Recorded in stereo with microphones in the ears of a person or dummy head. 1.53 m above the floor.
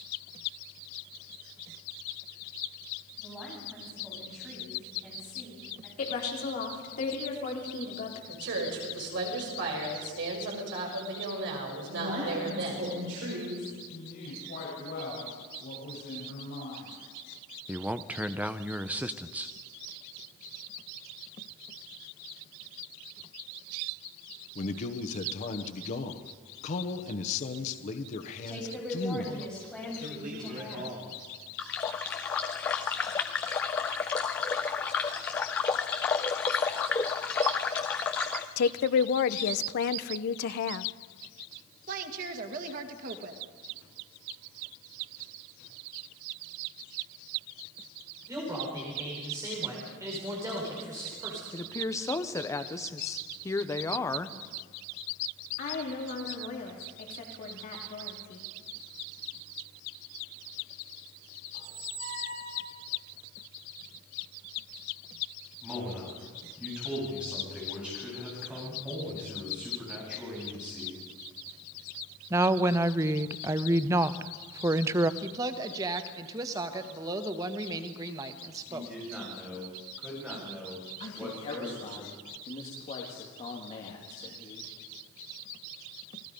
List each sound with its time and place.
3.2 s a woman speaking: centre (ahead or behind), 8.5 m
6.0 s a woman speaking: 50° left (ahead or behind), 4 m
8.3 s a woman speaking: 70° right (ahead or behind), 6.5 m
11.9 s a woman speaking: 80° right, 7 m
13.9 s a woman speaking: 55° left (ahead or behind), 7.5 m
17.7 s a man speaking: 5° right (ahead or behind), 0.6 m
24.6 s a man speaking: 45° left (ahead or behind), 1.1 m
28.5 s a woman speaking: 5° left (ahead or behind), 8 m
30.0 s a man speaking: 45° right (ahead or behind), 2.5 m
31.6 s a running tap: 10° left (ahead or behind), 0.5 m
38.6 s a woman speaking: 60° left (ahead or behind), 0.8 m
41.9 s a woman speaking: 50° right (ahead or behind), 2 m
48.3 s a man speaking: 15° right (ahead or behind), 5 m
51.5 s a woman speaking: 20° left (ahead or behind), 1.0 m
55.6 s a woman speaking: 50° left (ahead or behind), 3 m
61.5 s a squeak: 75° right (ahead or behind), 5 m
65.6 s a man speaking: 5° right (ahead or behind), 8.5 m
72.3 s a woman speaking: 20° right (ahead or behind), 0.6 m
75.2 s a woman speaking: 25° right (ahead or behind), 1.4 m
78.7 s a man speaking: 5° right (ahead or behind), 9.5 m
81.0 s a man speaking: 40° left (ahead or behind), 2.5 m